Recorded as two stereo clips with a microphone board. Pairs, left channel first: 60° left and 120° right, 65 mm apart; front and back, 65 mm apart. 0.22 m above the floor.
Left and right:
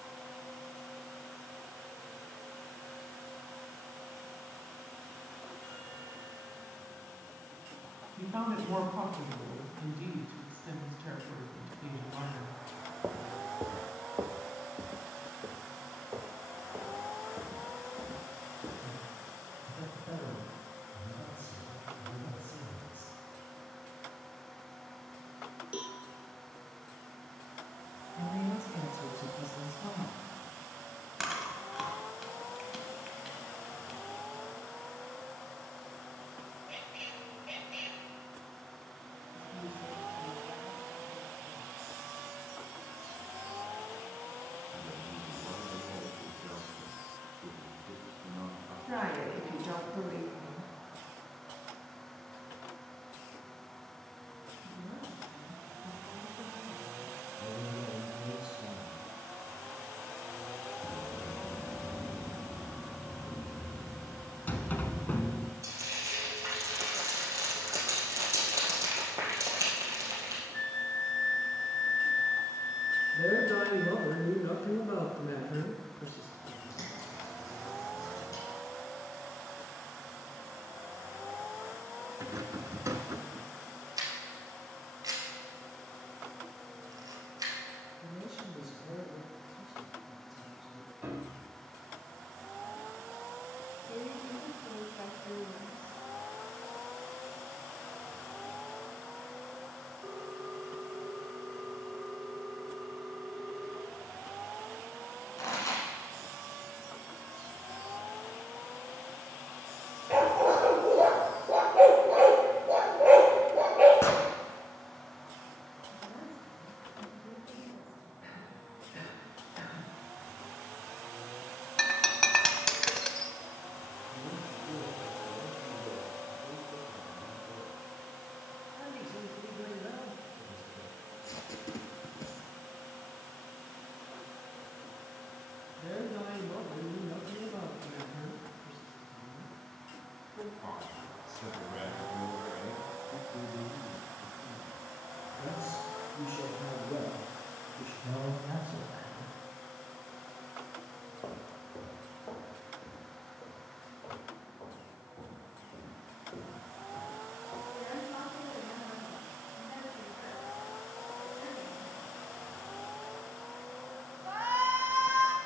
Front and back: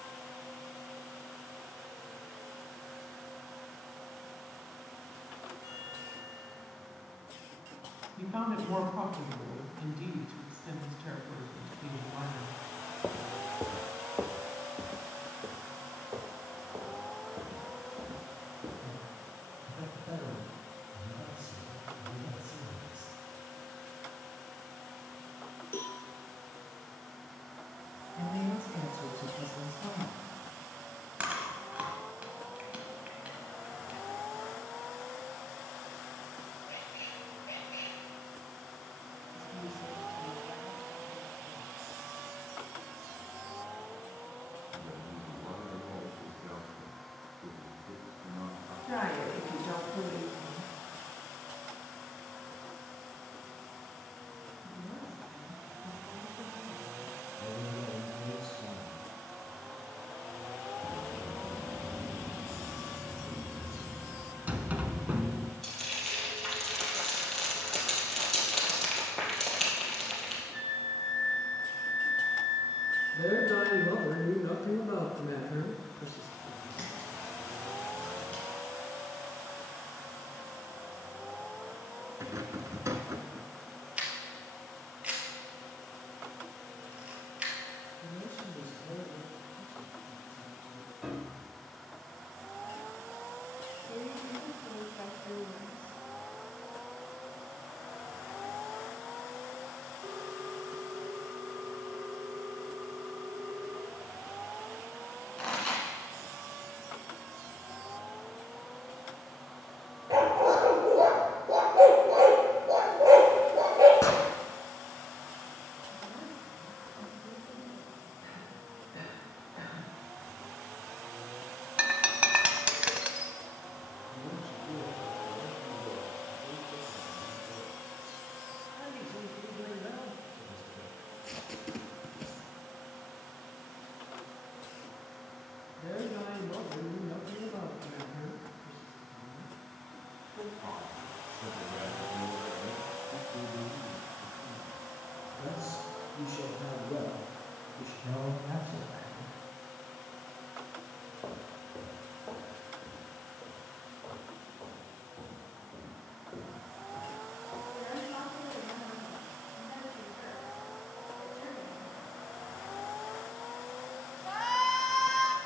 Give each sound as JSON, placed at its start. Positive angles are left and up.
{"t": 5.6, "sound": "a chime", "azimuth_deg": 15, "distance_m": 4.0}
{"t": 8.2, "sound": "a woman speaking", "azimuth_deg": -135, "distance_m": 1.4}
{"t": 13.0, "sound": "footsteps", "azimuth_deg": -70, "distance_m": 1.0}
{"t": 18.8, "sound": "a man speaking", "azimuth_deg": 110, "distance_m": 3.0}
{"t": 25.7, "sound": "a cowbell", "azimuth_deg": -50, "distance_m": 0.8}
{"t": 28.2, "sound": "a woman speaking", "azimuth_deg": 40, "distance_m": 2.0}
{"t": 31.2, "sound": "chewing", "azimuth_deg": 160, "distance_m": 1.2}
{"t": 36.7, "sound": "a squeak", "azimuth_deg": -40, "distance_m": 1.1}
{"t": 39.3, "sound": "a man speaking", "azimuth_deg": -90, "distance_m": 1.2}
{"t": 44.7, "sound": "a man speaking", "azimuth_deg": -160, "distance_m": 1.6}
{"t": 48.9, "sound": "a woman speaking", "azimuth_deg": -55, "distance_m": 1.5}
{"t": 54.6, "sound": "a woman speaking", "azimuth_deg": -100, "distance_m": 2.5}
{"t": 57.4, "sound": "a man speaking", "azimuth_deg": -70, "distance_m": 1.1}
{"t": 60.8, "sound": "a sliding door", "azimuth_deg": 120, "distance_m": 0.7}
{"t": 65.6, "sound": "frying", "azimuth_deg": -85, "distance_m": 2.0}
{"t": 70.5, "sound": "a flute", "azimuth_deg": 100, "distance_m": 2.0}
{"t": 73.1, "sound": "a woman speaking", "azimuth_deg": 25, "distance_m": 2.0}
{"t": 76.7, "sound": "a bird", "azimuth_deg": 65, "distance_m": 3.0}
{"t": 82.2, "sound": "a rattle", "azimuth_deg": -150, "distance_m": 0.7}
{"t": 84.0, "sound": "a camera shutter", "azimuth_deg": -110, "distance_m": 1.9}
{"t": 88.0, "sound": "a man speaking", "azimuth_deg": -35, "distance_m": 1.4}
{"t": 91.0, "sound": "a piano", "azimuth_deg": -105, "distance_m": 1.0}
{"t": 93.9, "sound": "a woman speaking", "azimuth_deg": 20, "distance_m": 1.1}
{"t": 100.0, "sound": "a ringtone", "azimuth_deg": -170, "distance_m": 1.1}
{"t": 105.4, "sound": "a pop", "azimuth_deg": 70, "distance_m": 2.5}
{"t": 110.1, "sound": "a dog barking", "azimuth_deg": 175, "distance_m": 1.9}
{"t": 114.0, "sound": "an explosion", "azimuth_deg": 25, "distance_m": 1.2}
{"t": 115.9, "sound": "a woman speaking", "azimuth_deg": 25, "distance_m": 3.5}
{"t": 118.2, "sound": "a cough", "azimuth_deg": -10, "distance_m": 3.5}
{"t": 121.8, "sound": "breaking glass", "azimuth_deg": 130, "distance_m": 0.7}
{"t": 124.1, "sound": "a man speaking", "azimuth_deg": -85, "distance_m": 2.0}
{"t": 128.8, "sound": "a man speaking", "azimuth_deg": -55, "distance_m": 1.4}
{"t": 131.0, "sound": "tape being pulled", "azimuth_deg": 80, "distance_m": 1.1}
{"t": 135.8, "sound": "a woman speaking", "azimuth_deg": -35, "distance_m": 1.1}
{"t": 140.6, "sound": "a man speaking", "azimuth_deg": 145, "distance_m": 1.7}
{"t": 143.1, "sound": "a man speaking", "azimuth_deg": 160, "distance_m": 3.0}
{"t": 145.3, "sound": "a man speaking", "azimuth_deg": 20, "distance_m": 2.5}
{"t": 148.0, "sound": "a man speaking", "azimuth_deg": -160, "distance_m": 1.7}
{"t": 151.2, "sound": "footsteps", "azimuth_deg": 95, "distance_m": 2.5}
{"t": 157.7, "sound": "a woman speaking", "azimuth_deg": 30, "distance_m": 3.5}
{"t": 164.2, "sound": "a shout", "azimuth_deg": -85, "distance_m": 1.4}